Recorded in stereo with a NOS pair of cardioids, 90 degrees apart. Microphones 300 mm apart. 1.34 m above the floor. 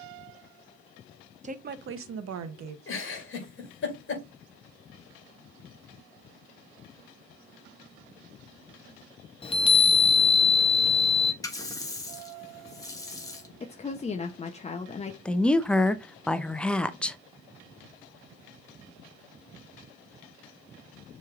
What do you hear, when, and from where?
1.4 s a woman speaking: 25° right, 0.7 m; by 2.8 s 75° right, 1.0 m
2.9 s a giggle: 45° left, 2.5 m
9.4 s a chime: 20° left, 0.7 m
11.4 s a running tap: 10° left, 1.3 m
13.6 s a woman speaking: 25° left, 0.6 m
15.2 s a woman speaking: 5° left, 0.6 m